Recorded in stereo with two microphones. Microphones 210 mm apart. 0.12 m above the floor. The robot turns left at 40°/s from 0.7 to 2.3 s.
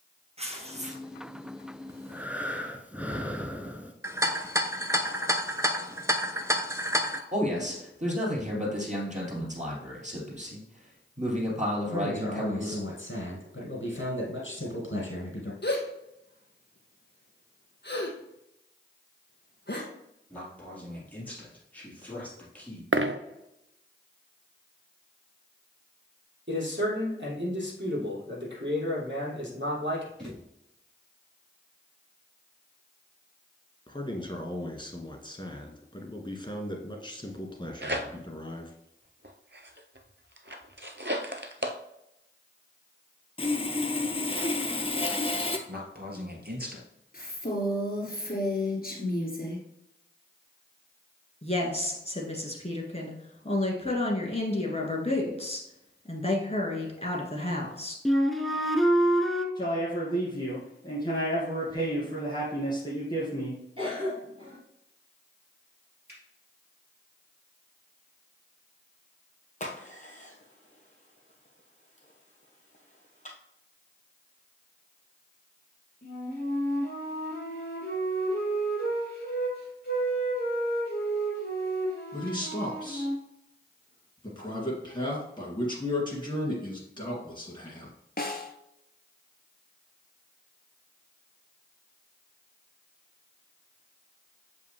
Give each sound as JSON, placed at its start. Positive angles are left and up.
{"t": 0.4, "sound": "tearing paper", "side_deg": -30, "distance_m": 1.2}
{"t": 1.9, "sound": "breathing", "side_deg": -15, "distance_m": 0.8}
{"t": 4.0, "sound": "a rattle", "side_deg": -15, "distance_m": 0.5}
{"t": 7.3, "sound": "a man speaking", "side_deg": -35, "distance_m": 2.5}
{"t": 11.8, "sound": "a man speaking", "side_deg": 70, "distance_m": 3.0}
{"t": 15.6, "sound": "a gasp", "side_deg": 55, "distance_m": 1.5}
{"t": 20.3, "sound": "a man speaking", "side_deg": 5, "distance_m": 3.5}
{"t": 22.9, "sound": "a dropped coin", "side_deg": -80, "distance_m": 0.7}
{"t": 26.5, "sound": "a man speaking", "side_deg": -60, "distance_m": 3.0}
{"t": 30.2, "sound": "a thud", "side_deg": 5, "distance_m": 3.5}
{"t": 33.9, "sound": "a man speaking", "side_deg": 25, "distance_m": 1.1}
{"t": 37.8, "sound": "tearing paper", "side_deg": -60, "distance_m": 0.8}
{"t": 43.4, "sound": "sawing", "side_deg": 30, "distance_m": 0.7}
{"t": 45.7, "sound": "a man speaking", "side_deg": -50, "distance_m": 1.8}
{"t": 47.1, "sound": "a woman speaking", "side_deg": 45, "distance_m": 2.0}
{"t": 51.4, "sound": "a woman speaking", "side_deg": 30, "distance_m": 1.5}
{"t": 58.0, "sound": "a flute", "side_deg": 0, "distance_m": 0.6}
{"t": 59.5, "sound": "a man speaking", "side_deg": 20, "distance_m": 2.0}
{"t": 63.8, "sound": "a cough", "side_deg": -25, "distance_m": 3.5}
{"t": 66.1, "sound": "a finger snap", "side_deg": -55, "distance_m": 3.0}
{"t": 69.6, "sound": "a crack", "side_deg": 35, "distance_m": 1.3}
{"t": 76.0, "sound": "a flute", "side_deg": 45, "distance_m": 3.0}
{"t": 82.1, "sound": "a man speaking", "side_deg": 20, "distance_m": 1.8}
{"t": 88.2, "sound": "a snare drum", "side_deg": 50, "distance_m": 0.9}